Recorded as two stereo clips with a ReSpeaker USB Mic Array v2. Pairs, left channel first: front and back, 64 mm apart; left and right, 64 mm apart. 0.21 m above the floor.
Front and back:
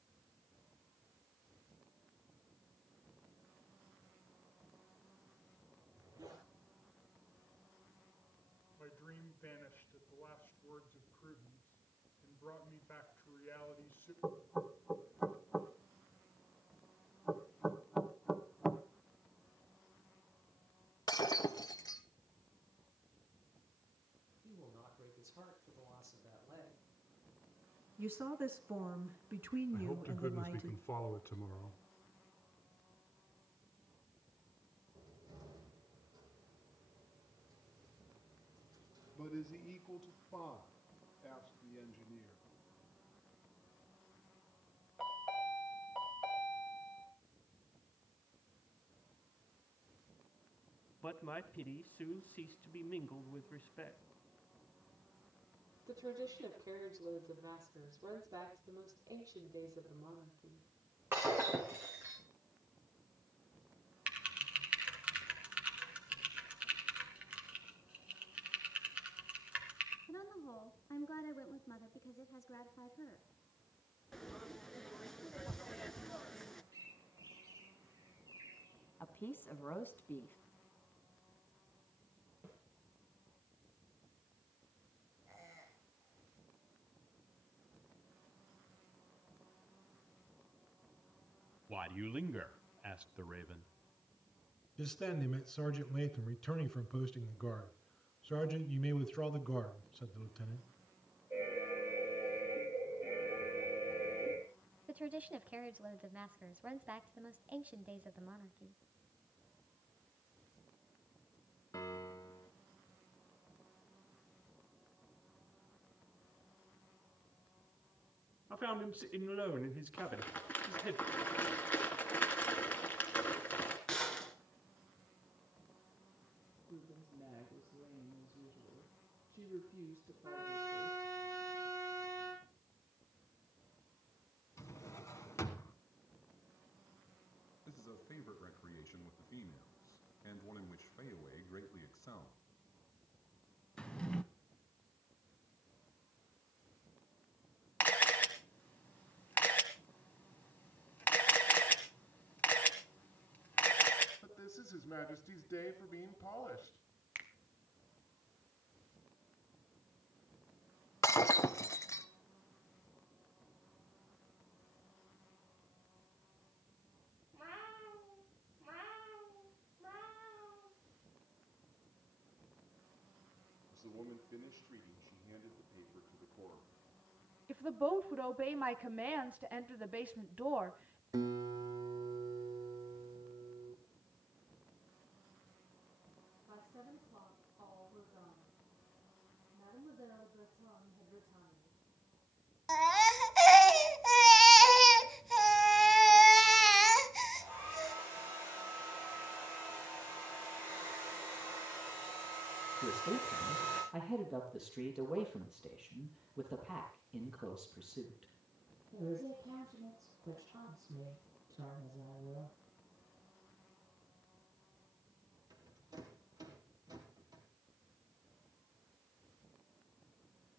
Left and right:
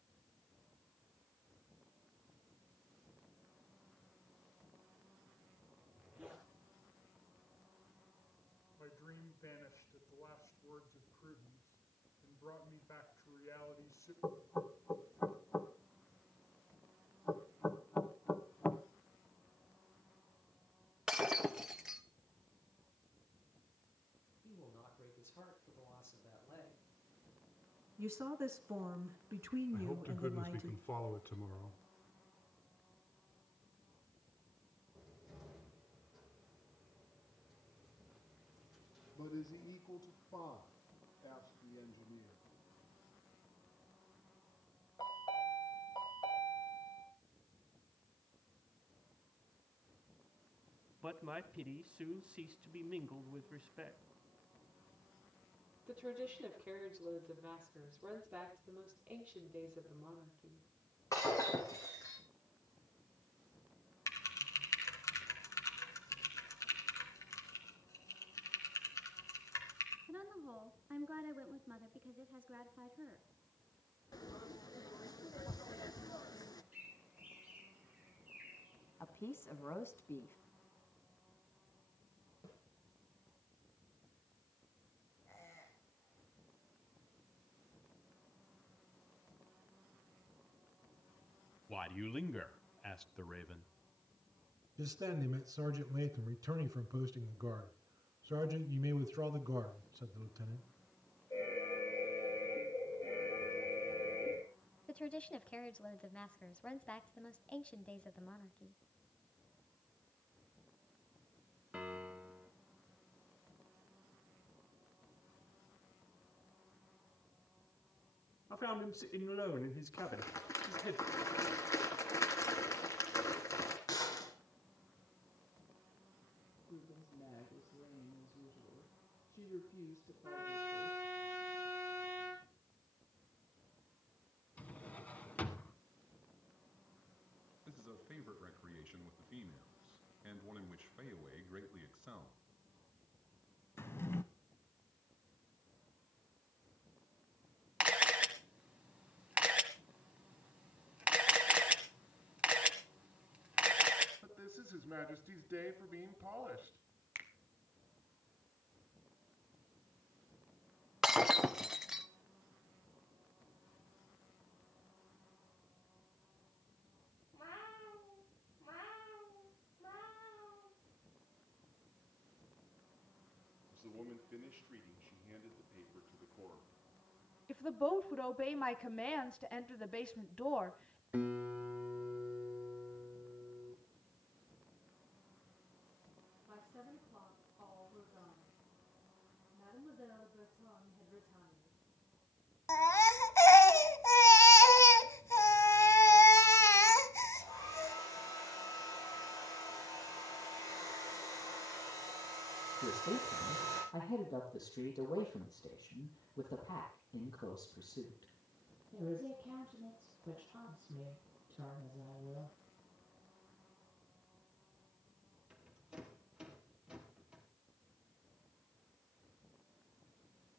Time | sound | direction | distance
5.8 | a zipper | 155° right | 8 m
8.8 | a man speaking | 65° left | 3 m
14.2 | knocking | 80° left | 0.8 m
21.1 | breaking glass | 10° right | 1.5 m
24.4 | a man speaking | 145° left | 6.5 m
28.0 | a woman speaking | 130° right | 2 m
29.7 | a man speaking | 45° left | 2.5 m
35.0 | a cupboard door | 175° right | 6.5 m
39.1 | a man speaking | 90° left | 3.5 m
45.0 | a chime | 95° left | 3.5 m
51.0 | a man speaking | 35° right | 1.1 m
55.9 | a woman speaking | 160° right | 6.5 m
61.1 | breaking glass | 125° left | 6.5 m
64.1 | typing on a keyboard | 115° left | 2.5 m
70.1 | a woman speaking | 30° right | 2 m
74.1 | frying | 85° left | 0.9 m
76.7 | a bird | 160° right | 5.5 m
79.0 | a woman speaking | 50° left | 1.9 m
82.4 | a snare drum | 120° left | 7 m
85.3 | a squeak | 140° left | 3.5 m
91.7 | a man speaking | 160° left | 1.0 m
94.8 | a man speaking | 80° right | 2 m
101.3 | an alarm | 130° left | 8 m
104.9 | a woman speaking | 145° left | 1.1 m
111.7 | a piano | 20° right | 2 m
118.5 | a man speaking | 120° left | 2.5 m
120.0 | a rattle | 65° left | 2 m
123.9 | a gunshot | 80° left | 1.8 m
126.7 | a woman speaking | 125° left | 3 m
130.2 | a trumpet | 140° right | 4.5 m
134.6 | a drawer | 30° left | 1.2 m
137.7 | a man speaking | 15° right | 2.5 m
143.8 | a drawer | 70° left | 0.7 m
147.8 | a camera shutter | 35° right | 1.8 m
154.2 | a man speaking | 40° right | 2.5 m
157.2 | a finger snap | 130° right | 1.1 m
161.0 | breaking glass | 10° right | 0.8 m
167.3 | a cat meowing | 120° left | 6.5 m
173.7 | a man speaking | 160° right | 4.5 m
177.5 | a woman speaking | 150° left | 1.2 m
181.1 | a guitar | 155° right | 1.6 m
186.5 | a woman speaking | 165° right | 6.5 m
192.7 | a baby crying | 90° left | 0.7 m
197.3 | a hair dryer | 120° left | 9.5 m
202.8 | a man speaking | 100° left | 4.5 m
208.9 | a woman speaking | 150° right | 6.5 m
215.5 | a rattle | 165° right | 3 m